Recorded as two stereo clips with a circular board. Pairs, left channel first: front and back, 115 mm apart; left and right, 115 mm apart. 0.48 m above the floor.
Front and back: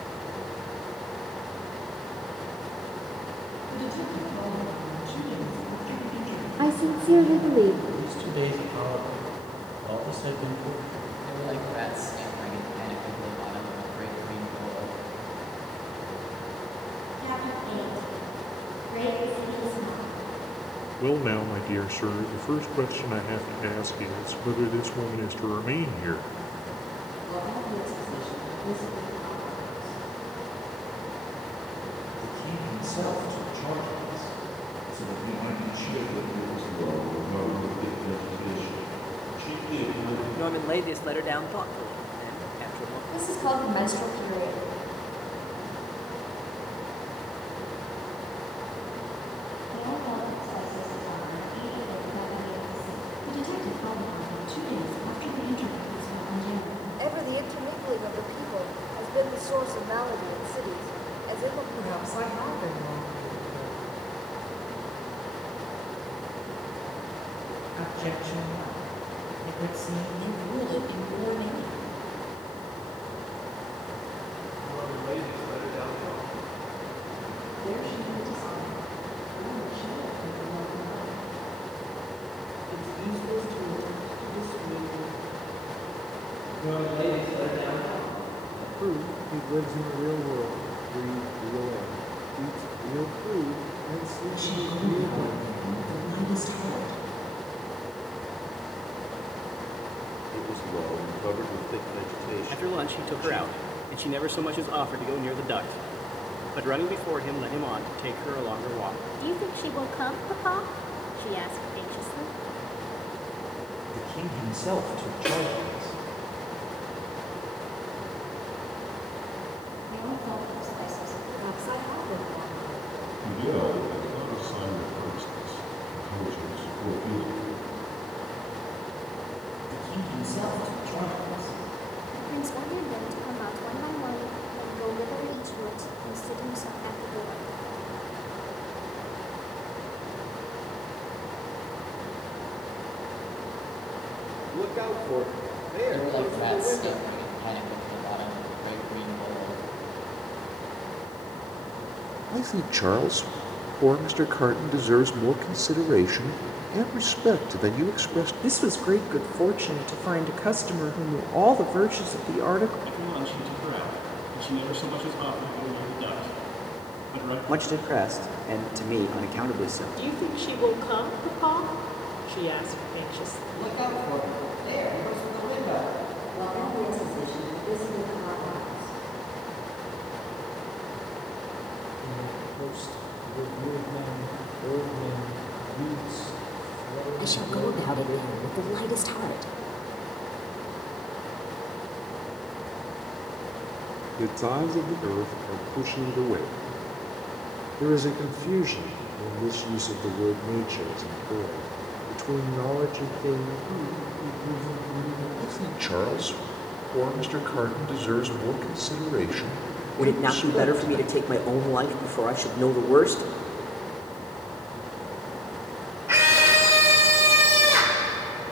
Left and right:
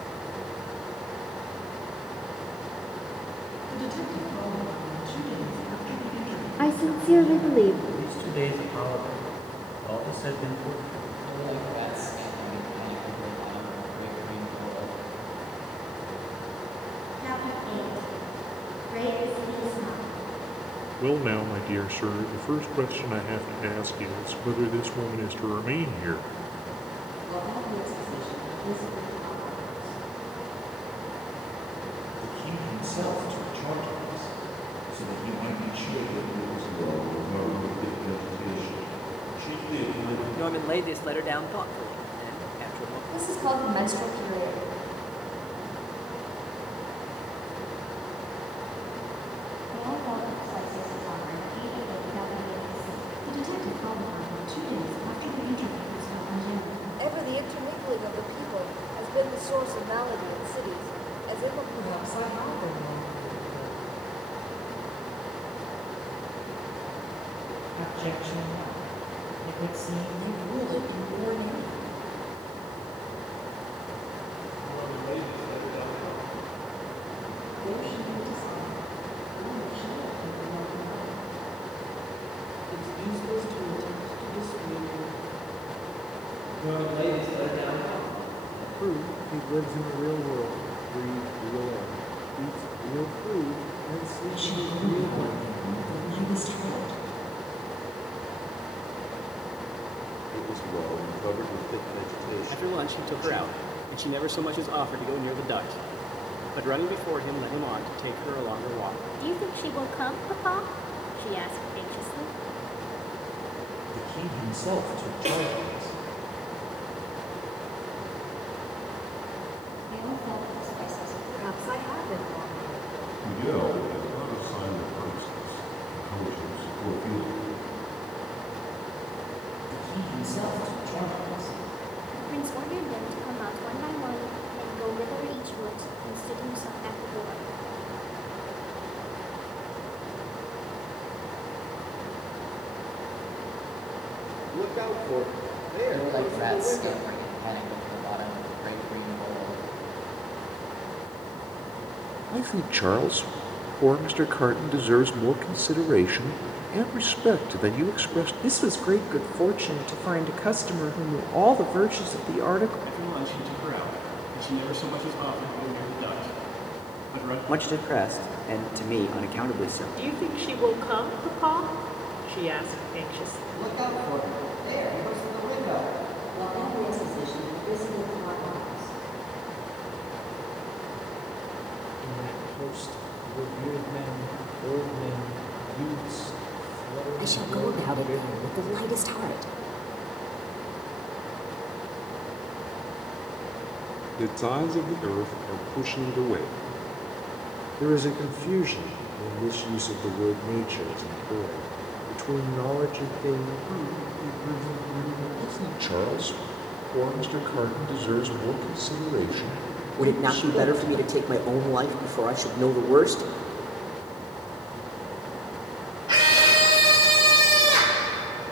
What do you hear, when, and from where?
3.7 s a woman speaking: straight ahead, 7.5 m; by 7.6 s 20° left, 6.5 m
6.6 s a woman speaking: 160° left, 0.9 m
7.9 s a man speaking: 160° left, 2 m
11.3 s a man speaking: 95° right, 3.5 m
17.2 s a woman speaking: 5° right, 7 m
21.0 s a man speaking: 35° right, 0.9 m
27.2 s a woman speaking: 50° right, 6.5 m
32.2 s a man speaking: 55° right, 8.5 m
36.4 s a man speaking: 20° left, 9 m
40.4 s a man speaking: 45° left, 0.8 m
43.1 s a woman speaking: 45° right, 3 m
49.7 s a woman speaking: 15° right, 3.5 m
53.2 s a woman speaking: 40° right, 5 m
57.0 s a woman speaking: 130° right, 1.5 m
61.8 s a woman speaking: 65° left, 2 m
67.8 s a man speaking: 60° right, 6.5 m
70.2 s a man speaking: 40° right, 2 m
74.7 s a man speaking: 95° left, 4 m
77.6 s a woman speaking: 55° right, 6.5 m
82.7 s a woman speaking: straight behind, 4.5 m
86.6 s a man speaking: 35° right, 9.5 m
88.8 s a man speaking: 140° left, 1.0 m
94.3 s a woman speaking: 55° left, 6.5 m
100.3 s a man speaking: 55° left, 1.7 m
102.5 s a man speaking: 120° right, 0.9 m
109.2 s a woman speaking: 45° left, 1.1 m
113.9 s a man speaking: 100° right, 1.4 m
115.2 s a snare drum: 80° right, 5.5 m
119.9 s a woman speaking: 125° right, 5.5 m
121.3 s a woman speaking: 165° right, 1.8 m
123.2 s a man speaking: 160° left, 4 m
129.7 s a man speaking: 25° left, 8 m
132.1 s a woman speaking: 25° right, 1.5 m
144.5 s a man speaking: 130° right, 1.3 m
145.9 s a man speaking: 30° right, 2.5 m
152.3 s a man speaking: 150° right, 0.8 m
158.4 s a woman speaking: 140° right, 0.8 m
162.9 s a man speaking: 145° right, 3.5 m
167.5 s a man speaking: 140° left, 1.2 m
170.0 s a woman speaking: 20° right, 1.6 m
173.5 s a man speaking: 40° right, 4.5 m
176.3 s a woman speaking: 70° right, 8 m
182.0 s a man speaking: straight ahead, 1.7 m
187.2 s a woman speaking: 40° right, 1.1 m
194.2 s a man speaking: 165° left, 0.8 m
197.8 s a man speaking: 145° right, 0.9 m
203.7 s a man speaking: 150° right, 5 m
205.4 s a man speaking: 95° right, 1.9 m
210.0 s a man speaking: 55° right, 1.3 m
216.1 s a scream: 120° right, 1.7 m